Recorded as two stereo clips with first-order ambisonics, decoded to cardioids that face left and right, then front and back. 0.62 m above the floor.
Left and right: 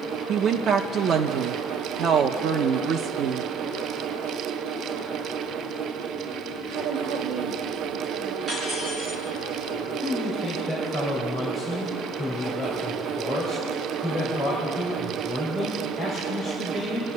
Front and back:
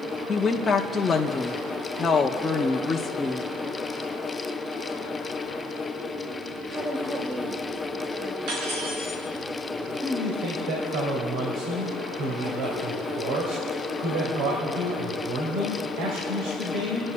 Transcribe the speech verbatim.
He went back to London, hell burning briskly. Do you think that fellow Munson, whom we left in the forest, could have thought of you as one of them? asked Mister Dane.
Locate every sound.
0.3 s a woman speaking: 70° right, 0.7 m
6.7 s a woman speaking: 115° right, 2 m
8.5 s cutlery clinking: 155° right, 4.5 m
10.0 s a man speaking: 175° right, 3.5 m